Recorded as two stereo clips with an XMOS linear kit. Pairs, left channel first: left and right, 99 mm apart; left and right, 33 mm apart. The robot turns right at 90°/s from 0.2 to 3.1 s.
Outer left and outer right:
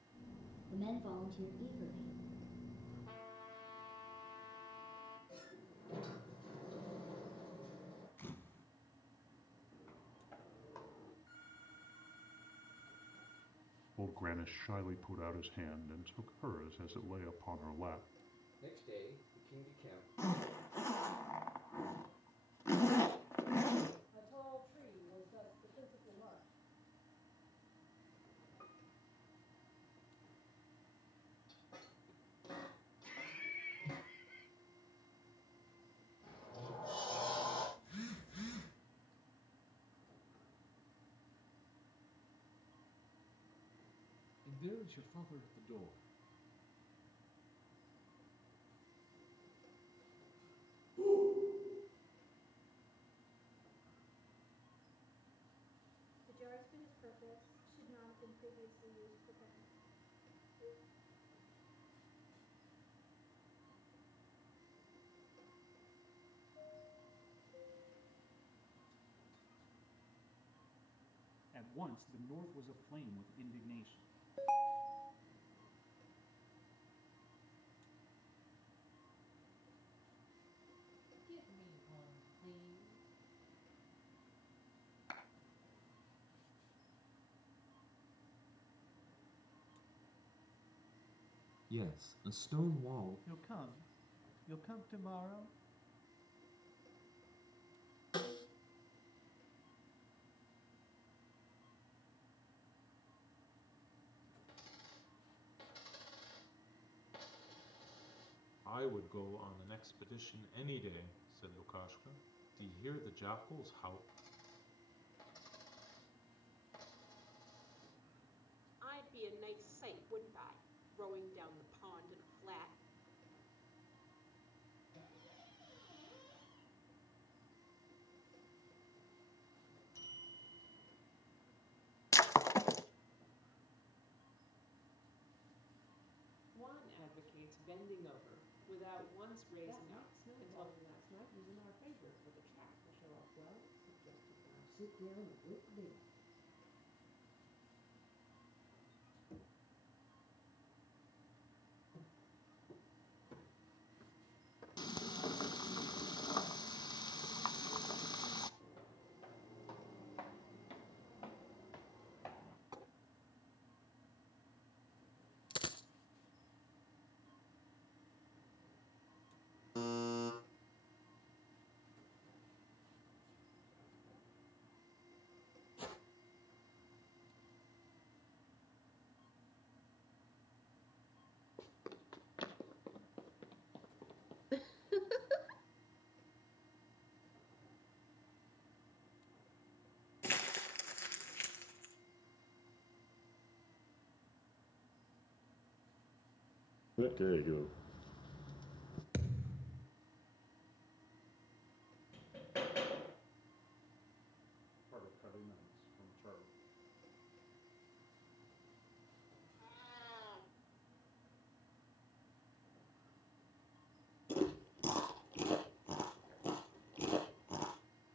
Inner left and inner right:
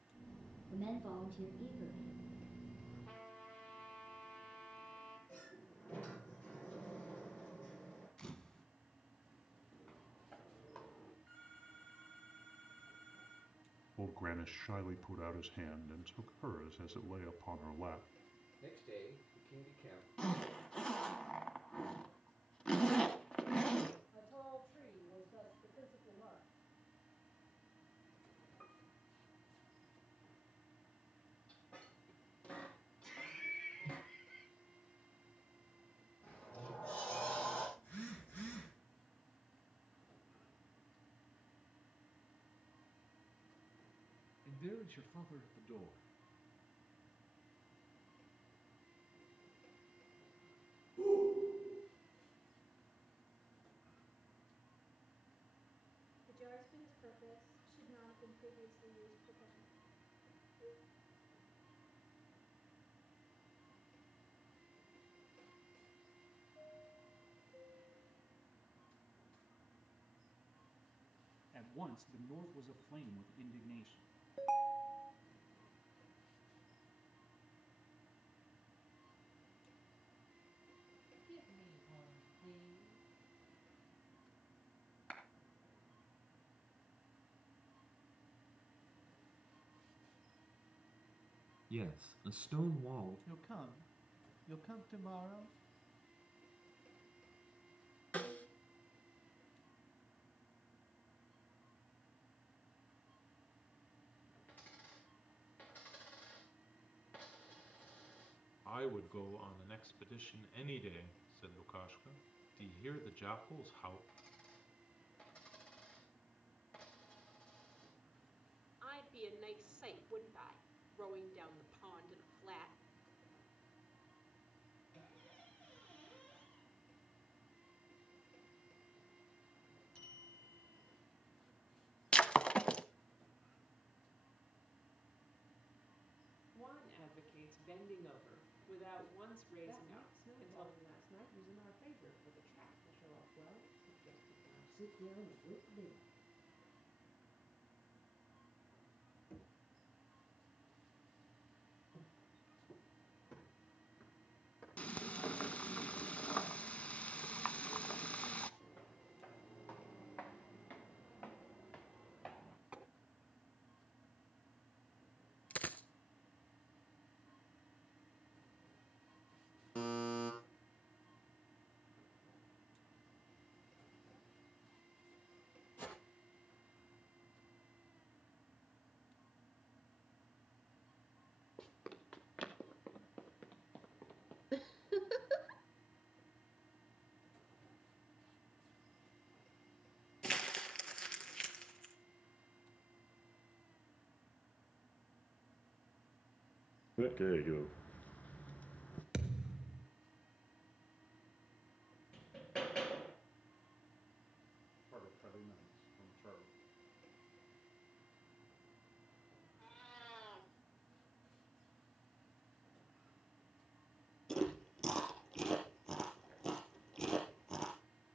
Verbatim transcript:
The men volunteer eagerly. Old Grannis shyly put out his hand and took hers as it lay upon her lap. Next day, the king decamped. A tall tree was thus the principal mark. And there is your father at the door. The jars for this purpose should not have been previously used for cooking. At once, the north was aflame with indignation. Give me one, please. Yes, a stone wall. You'll come. You'll come tomorrow? I would go on an expedition any day, said Lukashka. Do you hear the jackals howl? I'd be a nice sight, wouldn't I? Rowing down the pond in a flat. One advocates bending over without once raising up until last night was in our favor, but the chaps will show up well, suggested. Now sit down and wait for daylight. There you go. Part of Friday Nights from Charlie.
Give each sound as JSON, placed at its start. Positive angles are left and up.
{"t": 0.7, "sound": "a woman speaking", "azimuth_deg": -120, "distance_m": 7.0}
{"t": 3.0, "sound": "a trumpet", "side_deg": 55, "distance_m": 3.5}
{"t": 5.3, "sound": "a sliding door", "side_deg": 60, "distance_m": 6.0}
{"t": 8.2, "sound": "a camera shutter", "side_deg": 25, "distance_m": 0.6}
{"t": 9.7, "sound": "footsteps", "side_deg": 30, "distance_m": 3.5}
{"t": 11.3, "sound": "a phone ringing", "side_deg": 45, "distance_m": 6.0}
{"t": 14.0, "sound": "a man speaking", "side_deg": -15, "distance_m": 1.2}
{"t": 18.6, "sound": "a man speaking", "side_deg": 50, "distance_m": 10.0}
{"t": 20.2, "sound": "a zipper", "side_deg": 30, "distance_m": 1.7}
{"t": 24.1, "sound": "a woman speaking", "side_deg": 75, "distance_m": 8.5}
{"t": 28.6, "sound": "a piano", "side_deg": 35, "distance_m": 1.2}
{"t": 31.5, "sound": "a squeak", "side_deg": 45, "distance_m": 2.5}
{"t": 33.0, "sound": "laughter", "side_deg": 15, "distance_m": 1.4}
{"t": 36.2, "sound": "a sliding door", "side_deg": 60, "distance_m": 8.0}
{"t": 37.8, "sound": "a phone buzzing", "side_deg": 85, "distance_m": 6.0}
{"t": 44.5, "sound": "a man speaking", "side_deg": 70, "distance_m": 2.5}
{"t": 51.0, "sound": "a shout", "side_deg": 70, "distance_m": 5.0}
{"t": 56.3, "sound": "a woman speaking", "side_deg": 15, "distance_m": 3.5}
{"t": 60.6, "sound": "a cowbell", "side_deg": 60, "distance_m": 8.0}
{"t": 66.5, "sound": "a chime", "side_deg": 50, "distance_m": 5.5}
{"t": 71.5, "sound": "a man speaking", "side_deg": 15, "distance_m": 1.2}
{"t": 74.4, "sound": "a ringtone", "side_deg": -5, "distance_m": 0.6}
{"t": 81.3, "sound": "a woman speaking", "side_deg": 65, "distance_m": 4.5}
{"t": 85.1, "sound": "a clap", "side_deg": 50, "distance_m": 2.5}
{"t": 91.7, "sound": "a man speaking", "side_deg": -45, "distance_m": 1.7}
{"t": 93.3, "sound": "a man speaking", "side_deg": 15, "distance_m": 1.0}
{"t": 98.1, "sound": "a snare drum", "side_deg": 55, "distance_m": 1.3}
{"t": 104.5, "sound": "a dropped coin", "side_deg": 75, "distance_m": 4.5}
{"t": 108.7, "sound": "a man speaking", "side_deg": 45, "distance_m": 1.8}
{"t": 114.1, "sound": "a dropped coin", "side_deg": 45, "distance_m": 6.0}
{"t": 118.8, "sound": "a woman speaking", "side_deg": -30, "distance_m": 2.0}
{"t": 124.9, "sound": "a squeak", "side_deg": 50, "distance_m": 4.0}
{"t": 129.9, "sound": "a bell", "side_deg": 30, "distance_m": 5.5}
{"t": 132.1, "sound": "breaking glass", "side_deg": 35, "distance_m": 0.6}
{"t": 136.5, "sound": "a woman speaking", "side_deg": 55, "distance_m": 4.0}
{"t": 139.7, "sound": "a woman speaking", "side_deg": 75, "distance_m": 4.5}
{"t": 144.4, "sound": "a man speaking", "side_deg": 80, "distance_m": 7.5}
{"t": 149.3, "sound": "knocking", "side_deg": 55, "distance_m": 2.5}
{"t": 151.9, "sound": "footsteps", "side_deg": 85, "distance_m": 8.0}
{"t": 154.8, "sound": "frying", "side_deg": 50, "distance_m": 0.5}
{"t": 158.6, "sound": "footsteps", "side_deg": 60, "distance_m": 4.5}
{"t": 162.7, "sound": "tapping", "side_deg": -40, "distance_m": 2.0}
{"t": 165.5, "sound": "a dropped coin", "side_deg": 60, "distance_m": 0.7}
{"t": 169.8, "sound": "a buzzer", "side_deg": 40, "distance_m": 4.5}
{"t": 175.8, "sound": "a whoosh", "side_deg": 75, "distance_m": 4.0}
{"t": 181.6, "sound": "running footsteps", "side_deg": 30, "distance_m": 1.7}
{"t": 184.5, "sound": "a giggle", "side_deg": 5, "distance_m": 1.0}
{"t": 190.2, "sound": "crumpling", "side_deg": 25, "distance_m": 1.5}
{"t": 197.0, "sound": "a rattle", "side_deg": 60, "distance_m": 0.7}
{"t": 199.1, "sound": "a thud", "side_deg": -25, "distance_m": 0.9}
{"t": 202.1, "sound": "hammering", "side_deg": 30, "distance_m": 3.5}
{"t": 204.9, "sound": "a man speaking", "side_deg": 80, "distance_m": 5.0}
{"t": 209.6, "sound": "a cat meowing", "side_deg": 35, "distance_m": 2.5}
{"t": 214.3, "sound": "chewing", "side_deg": 25, "distance_m": 3.5}